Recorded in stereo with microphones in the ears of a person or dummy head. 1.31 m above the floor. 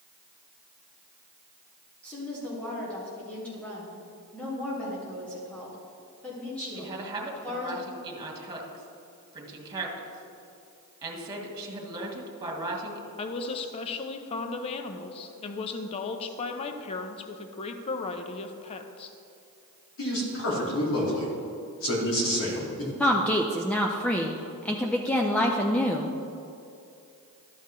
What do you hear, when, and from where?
2.0 s a woman speaking: centre (ahead or behind), 2 m
6.8 s a woman speaking: 10° right (ahead or behind), 1.8 m
13.2 s a woman speaking: 40° left (ahead or behind), 0.7 m
20.0 s a man speaking: 65° left (ahead or behind), 2.5 m
23.0 s a woman speaking: 15° left (ahead or behind), 0.5 m